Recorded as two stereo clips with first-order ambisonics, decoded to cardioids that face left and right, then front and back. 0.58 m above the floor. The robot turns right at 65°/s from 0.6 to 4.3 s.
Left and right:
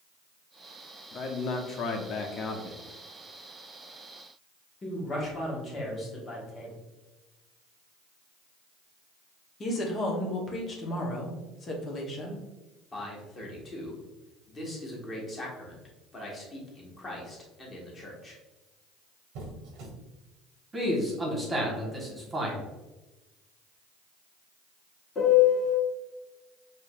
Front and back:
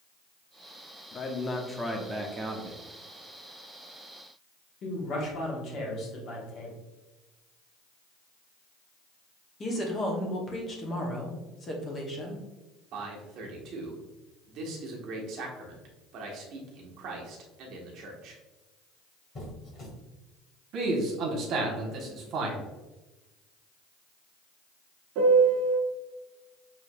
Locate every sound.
1.1 s a man speaking: 50° left, 0.7 m; by 2.8 s 160° left, 0.7 m
4.8 s a man speaking: 30° left, 1.2 m
9.6 s a woman speaking: 45° left, 0.9 m
12.9 s a man speaking: 155° left, 1.2 m
19.4 s a squeak: 60° right, 1.6 m
20.7 s a man speaking: 160° right, 1.2 m
25.1 s a piano: 155° left, 1.0 m